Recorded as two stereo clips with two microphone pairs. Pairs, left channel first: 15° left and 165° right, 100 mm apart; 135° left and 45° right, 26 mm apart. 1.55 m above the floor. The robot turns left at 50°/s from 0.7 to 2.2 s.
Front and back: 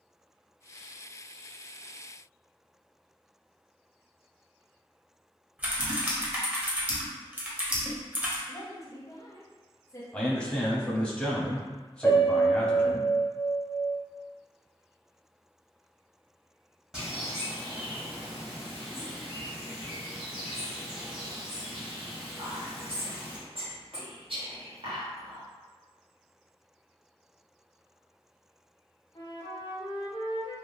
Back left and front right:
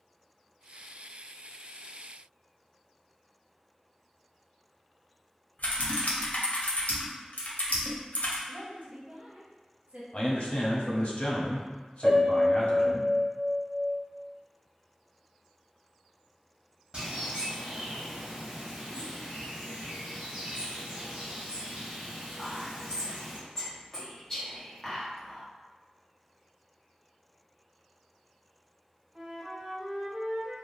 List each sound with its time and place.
5.6 s typing on a keyboard: 125° left, 0.6 m
8.5 s a woman speaking: 40° right, 0.8 m
10.1 s a man speaking: 100° left, 0.6 m
12.0 s a piano: 80° left, 0.9 m
16.9 s a bird: 80° right, 1.4 m
22.4 s whispering: 150° right, 1.3 m
29.1 s a flute: 20° left, 0.7 m